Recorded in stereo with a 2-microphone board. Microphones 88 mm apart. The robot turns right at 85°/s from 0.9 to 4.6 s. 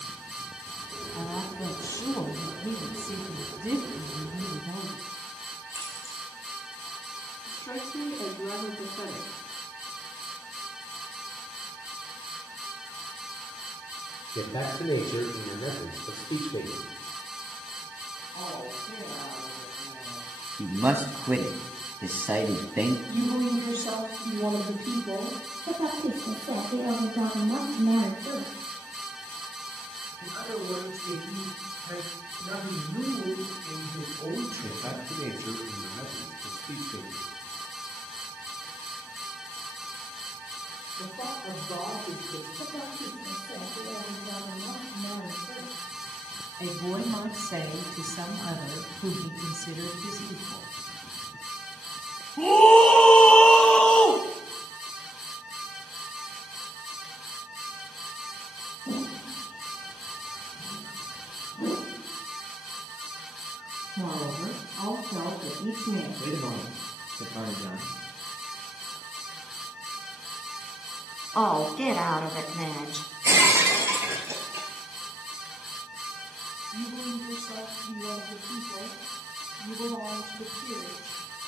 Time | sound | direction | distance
1.1 | a woman speaking | straight ahead | 1.7 m
5.8 | keys jangling | 80° left | 7 m
7.5 | a woman speaking | 40° left (ahead or behind) | 2 m
14.3 | a man speaking | 65° left (ahead or behind) | 3 m
18.3 | a woman speaking | 80° left | 7.5 m
20.6 | a man speaking | 25° right (ahead or behind) | 1.2 m
23.1 | a woman speaking | 50° right (ahead or behind) | 3 m
25.6 | a woman speaking | 80° right | 7.5 m
30.2 | a man speaking | 35° right (ahead or behind) | 2.5 m
34.6 | a man speaking | 35° right (ahead or behind) | 2 m
41.0 | a man speaking | 75° left (ahead or behind) | 5 m
42.6 | a woman speaking | 55° left (ahead or behind) | 5 m
46.6 | a woman speaking | 40° right (ahead or behind) | 1.2 m
52.4 | a scream | 15° left (ahead or behind) | 1.8 m
58.9 | a whoosh | 80° left | 7.5 m
64.0 | a woman speaking | 50° right (ahead or behind) | 1.7 m
66.2 | a man speaking | 55° right (ahead or behind) | 2 m
71.3 | a woman speaking | 10° left (ahead or behind) | 1.4 m
73.2 | breaking glass | 30° right (ahead or behind) | 1.8 m
76.7 | a woman speaking | 40° right (ahead or behind) | 2.5 m